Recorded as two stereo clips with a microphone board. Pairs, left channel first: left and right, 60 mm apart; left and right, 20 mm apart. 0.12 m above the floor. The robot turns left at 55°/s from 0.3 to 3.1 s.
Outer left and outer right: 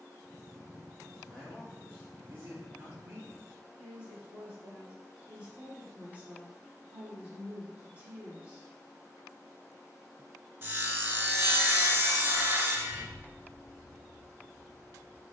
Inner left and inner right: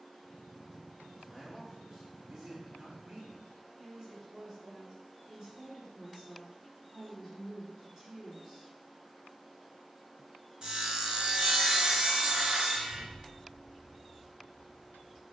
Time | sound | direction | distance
1.1 | a man speaking | 10° right | 1.8 m
3.8 | a woman speaking | 25° right (ahead or behind) | 1.8 m
10.6 | sawing | 35° right (ahead or behind) | 0.6 m
12.8 | an explosion | 15° left (ahead or behind) | 1.7 m